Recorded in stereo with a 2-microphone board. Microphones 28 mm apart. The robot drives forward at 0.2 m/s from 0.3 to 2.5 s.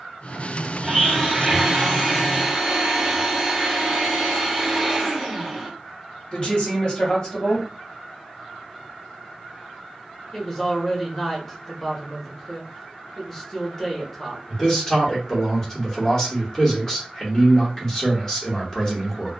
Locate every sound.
0.8 s a blender: 25° right (ahead or behind), 0.9 m; by 5.8 s 20° right (ahead or behind), 1.1 m
6.3 s a woman speaking: 35° left (ahead or behind), 1.4 m
10.3 s a man speaking: 20° left (ahead or behind), 1.1 m
14.5 s a man speaking: 20° left (ahead or behind), 1.2 m